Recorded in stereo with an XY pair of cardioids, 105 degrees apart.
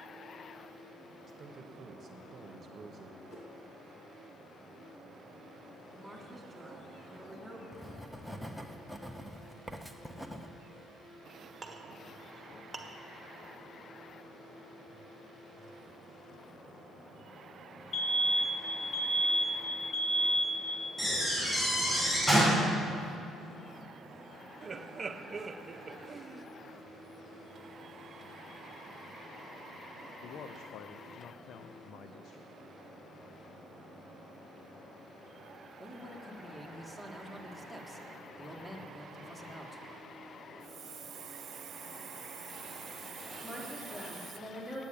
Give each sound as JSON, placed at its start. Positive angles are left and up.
{"t": 1.3, "sound": "a man speaking", "azimuth_deg": -45, "distance_m": 1.0}
{"t": 3.3, "sound": "a whoosh", "azimuth_deg": 60, "distance_m": 4.0}
{"t": 5.9, "sound": "a woman speaking", "azimuth_deg": -5, "distance_m": 3.0}
{"t": 7.7, "sound": "writing", "azimuth_deg": 5, "distance_m": 0.9}
{"t": 11.6, "sound": "a clink", "azimuth_deg": -20, "distance_m": 1.3}
{"t": 17.9, "sound": "a fire alarm", "azimuth_deg": 60, "distance_m": 2.5}
{"t": 21.0, "sound": "a door slam", "azimuth_deg": 15, "distance_m": 5.0}
{"t": 24.6, "sound": "laughter", "azimuth_deg": -30, "distance_m": 0.8}
{"t": 30.2, "sound": "a man speaking", "azimuth_deg": 70, "distance_m": 0.6}
{"t": 35.8, "sound": "a man speaking", "azimuth_deg": 0, "distance_m": 1.5}
{"t": 40.6, "sound": "a hiss", "azimuth_deg": -55, "distance_m": 1.0}
{"t": 43.4, "sound": "a woman speaking", "azimuth_deg": 25, "distance_m": 4.5}